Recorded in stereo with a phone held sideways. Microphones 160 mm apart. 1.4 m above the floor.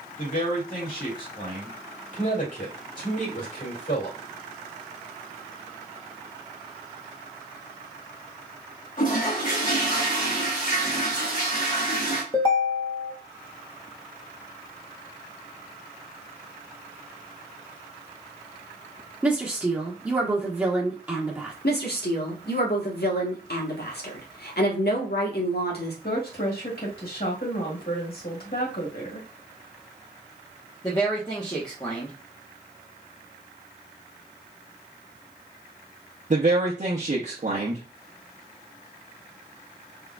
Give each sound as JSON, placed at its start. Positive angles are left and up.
{"t": 0.2, "sound": "a woman speaking", "side_deg": 55, "distance_m": 2.5}
{"t": 2.1, "sound": "a man speaking", "side_deg": 50, "distance_m": 2.5}
{"t": 9.0, "sound": "a toilet flushing", "side_deg": 55, "distance_m": 1.9}
{"t": 12.3, "sound": "a ringtone", "side_deg": 30, "distance_m": 1.1}
{"t": 19.2, "sound": "a woman speaking", "side_deg": -10, "distance_m": 0.9}
{"t": 21.6, "sound": "a woman speaking", "side_deg": 70, "distance_m": 1.4}
{"t": 26.0, "sound": "a woman speaking", "side_deg": 65, "distance_m": 2.0}
{"t": 30.8, "sound": "a woman speaking", "side_deg": 20, "distance_m": 1.0}
{"t": 36.3, "sound": "a woman speaking", "side_deg": -45, "distance_m": 0.8}